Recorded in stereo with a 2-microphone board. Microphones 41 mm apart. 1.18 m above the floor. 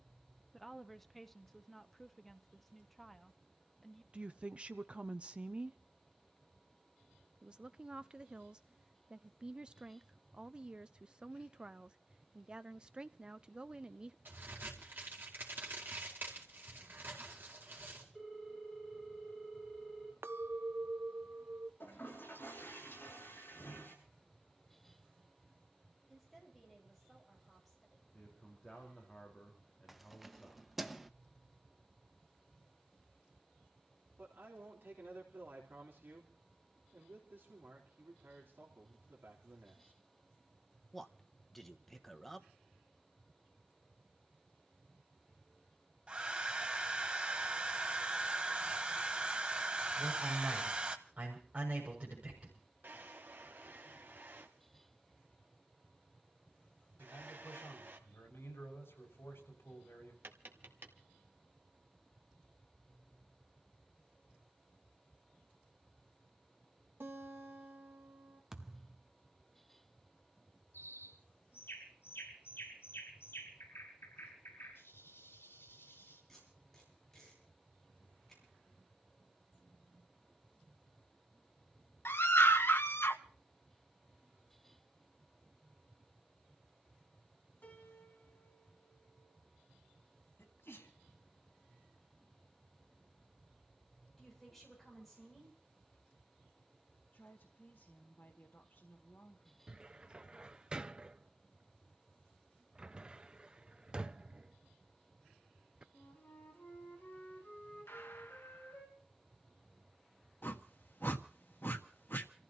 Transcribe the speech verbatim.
But Oliver's patience was not proof against this new trial. And you... Do you think she would come and see me? He was looking off to the hills that had meager strength all the years through so many trials, and gathering strength now to go in and meet... Instead of being able to sell our hops at a... They have come down the harbor and held us up. But I won't take another pill, I promise you. And with this remark, he retired Stockholm to the back of the net. What? Did you pick her up? What I like, I'm unable to depict it. We had to push on. The remainder of us were forced to pull very... Do you think she would come and see me? Try to please him by the adoption of Longford.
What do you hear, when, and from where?
0.5 s a woman speaking: 5° left (ahead or behind), 0.7 m
4.1 s a woman speaking: 25° right (ahead or behind), 0.5 m
7.4 s a woman speaking: 20° right (ahead or behind), 0.7 m
14.2 s a crack: 50° right (ahead or behind), 4.5 m
18.1 s a ringtone: centre (ahead or behind), 3.5 m
20.2 s a clink: 70° right (ahead or behind), 0.6 m
21.8 s a toilet flushing: 50° left (ahead or behind), 9.5 m
26.1 s a woman speaking: 5° right (ahead or behind), 5.5 m
28.1 s a man speaking: 15° left (ahead or behind), 4.5 m
29.9 s keys jangling: 5° right (ahead or behind), 0.7 m
34.2 s a man speaking: 60° right (ahead or behind), 4 m
40.9 s a man speaking: 5° left (ahead or behind), 1.3 m
46.1 s a hair dryer: 30° right (ahead or behind), 1.2 m
50.0 s a man speaking: 30° right (ahead or behind), 6.5 m
52.8 s a drawer: 60° right (ahead or behind), 1.8 m
57.0 s a man speaking: 75° left (ahead or behind), 6.5 m
60.2 s tapping: 65° right (ahead or behind), 1.6 m
67.0 s a guitar: 65° right (ahead or behind), 2.5 m
68.5 s a thud: 15° right (ahead or behind), 1.0 m
70.7 s a bird: 65° left (ahead or behind), 7.5 m
76.3 s tape being pulled: 5° left (ahead or behind), 7.5 m
82.0 s a scream: 75° left (ahead or behind), 1.4 m
87.6 s a piano: 40° left (ahead or behind), 2.5 m
90.4 s a sneeze: 85° left, 3.5 m
94.2 s a woman speaking: centre (ahead or behind), 8 m
97.1 s a woman speaking: 60° left (ahead or behind), 2 m
99.7 s a cupboard door: 25° right (ahead or behind), 0.5 m
105.9 s a flute: 40° left (ahead or behind), 6 m
107.9 s a gunshot: 75° left (ahead or behind), 1.5 m
110.4 s a whoosh: 60° left (ahead or behind), 1.3 m